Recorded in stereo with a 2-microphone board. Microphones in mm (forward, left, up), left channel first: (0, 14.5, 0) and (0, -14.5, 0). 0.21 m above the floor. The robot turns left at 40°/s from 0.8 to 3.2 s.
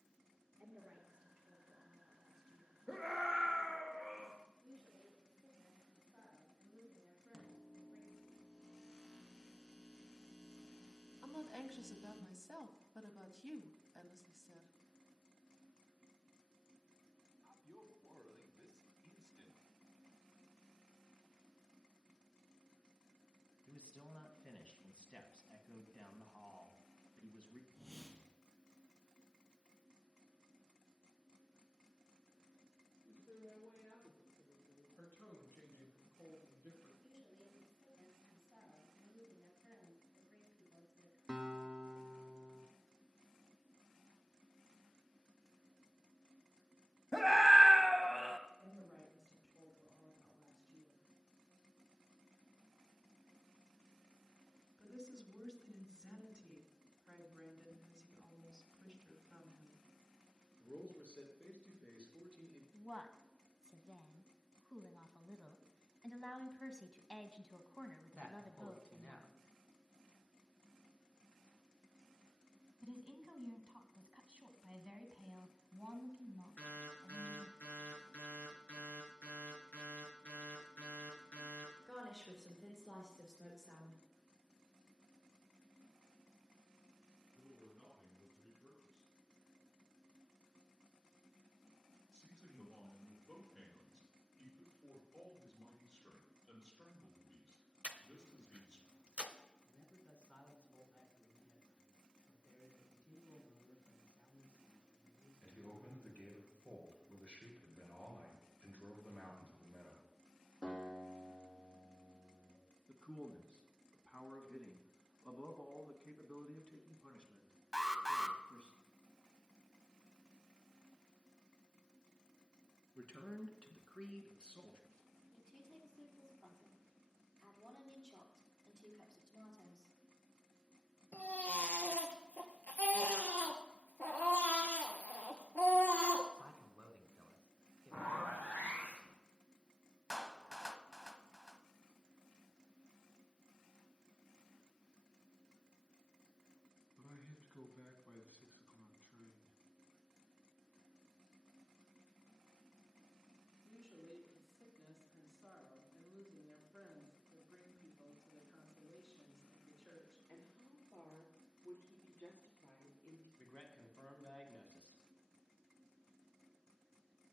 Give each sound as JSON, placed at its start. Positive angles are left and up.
{"t": 0.6, "sound": "a woman speaking", "azimuth_deg": -115, "distance_m": 3.5}
{"t": 2.9, "sound": "a scream", "side_deg": 0, "distance_m": 3.5}
{"t": 4.6, "sound": "a woman speaking", "side_deg": -20, "distance_m": 2.5}
{"t": 7.3, "sound": "a microwave", "side_deg": 10, "distance_m": 2.0}
{"t": 11.2, "sound": "a woman speaking", "side_deg": -10, "distance_m": 1.0}
{"t": 17.4, "sound": "a man speaking", "side_deg": -25, "distance_m": 1.2}
{"t": 23.7, "sound": "a man speaking", "side_deg": 35, "distance_m": 1.5}
{"t": 27.7, "sound": "a whoosh", "side_deg": 0, "distance_m": 3.5}
{"t": 33.0, "sound": "a woman speaking", "side_deg": 65, "distance_m": 3.5}
{"t": 35.0, "sound": "a man speaking", "side_deg": 65, "distance_m": 3.5}
{"t": 37.0, "sound": "a woman speaking", "side_deg": -10, "distance_m": 5.5}
{"t": 41.3, "sound": "a guitar", "side_deg": -25, "distance_m": 0.9}
{"t": 47.1, "sound": "a scream", "side_deg": 0, "distance_m": 1.1}
{"t": 48.6, "sound": "a woman speaking", "side_deg": 0, "distance_m": 2.5}
{"t": 54.8, "sound": "a woman speaking", "side_deg": -25, "distance_m": 2.0}
{"t": 60.6, "sound": "a man speaking", "side_deg": 45, "distance_m": 3.5}
{"t": 62.7, "sound": "a woman speaking", "side_deg": 25, "distance_m": 1.2}
{"t": 68.2, "sound": "a man speaking", "side_deg": 45, "distance_m": 1.6}
{"t": 72.8, "sound": "a woman speaking", "side_deg": -40, "distance_m": 1.4}
{"t": 76.6, "sound": "an alarm", "side_deg": 60, "distance_m": 4.5}
{"t": 81.9, "sound": "a woman speaking", "side_deg": -15, "distance_m": 3.0}
{"t": 87.3, "sound": "a man speaking", "side_deg": 5, "distance_m": 5.0}
{"t": 92.1, "sound": "a man speaking", "side_deg": 20, "distance_m": 5.0}
{"t": 97.8, "sound": "breathing", "side_deg": -40, "distance_m": 1.0}
{"t": 99.7, "sound": "a man speaking", "side_deg": 45, "distance_m": 2.5}
{"t": 105.4, "sound": "a man speaking", "side_deg": 45, "distance_m": 4.0}
{"t": 110.6, "sound": "a guitar", "side_deg": 15, "distance_m": 5.5}
{"t": 112.9, "sound": "a man speaking", "side_deg": 35, "distance_m": 1.9}
{"t": 117.7, "sound": "an alarm", "side_deg": 5, "distance_m": 0.9}
{"t": 123.0, "sound": "a man speaking", "side_deg": 30, "distance_m": 2.0}
{"t": 125.3, "sound": "a woman speaking", "side_deg": 25, "distance_m": 3.5}
{"t": 131.1, "sound": "a baby crying", "side_deg": 60, "distance_m": 2.0}
{"t": 136.3, "sound": "a man speaking", "side_deg": -30, "distance_m": 1.2}
{"t": 137.9, "sound": "a zipper", "side_deg": 75, "distance_m": 3.0}
{"t": 140.1, "sound": "a clap", "side_deg": 10, "distance_m": 0.9}
{"t": 147.0, "sound": "a man speaking", "side_deg": 45, "distance_m": 1.5}
{"t": 153.7, "sound": "a woman speaking", "side_deg": 5, "distance_m": 2.5}
{"t": 160.3, "sound": "a woman speaking", "side_deg": 60, "distance_m": 3.5}
{"t": 163.4, "sound": "a man speaking", "side_deg": 45, "distance_m": 2.0}